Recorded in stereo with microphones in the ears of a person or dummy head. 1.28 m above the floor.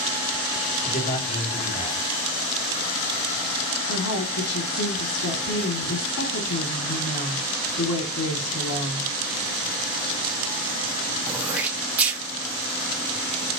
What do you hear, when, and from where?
0.8 s a man speaking: 40° left (ahead or behind), 5.5 m
3.9 s a woman speaking: 90° left, 2.5 m
11.3 s throat clearing: 5° right (ahead or behind), 2 m